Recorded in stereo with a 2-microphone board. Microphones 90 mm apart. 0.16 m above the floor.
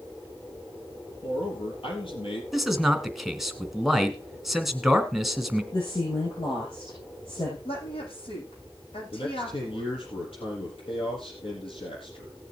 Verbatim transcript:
Moreover, I was made... This is not the case with light, since darkness is... The Sea Link lost. Seven. Let me have soup. The next ten years were a time of chaos and disaster.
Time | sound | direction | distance
1.2 | a man speaking | 65° left (ahead or behind) | 3.5 m
2.5 | a man speaking | centre (ahead or behind) | 1.3 m
5.7 | a woman speaking | 65° left (ahead or behind) | 7 m
7.7 | a woman speaking | 75° left (ahead or behind) | 7 m
9.1 | a man speaking | 70° left (ahead or behind) | 4.5 m